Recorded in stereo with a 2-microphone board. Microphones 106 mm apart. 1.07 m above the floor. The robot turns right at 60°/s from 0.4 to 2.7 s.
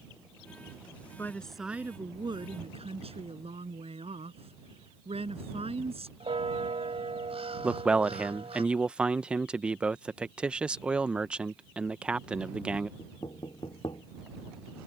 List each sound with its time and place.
1.2 s a woman speaking: 155° left; by 6.1 s 110° right
6.2 s a bell: 70° right (ahead or behind)
7.6 s a man speaking: 10° right (ahead or behind)
13.0 s knocking: 50° left (ahead or behind)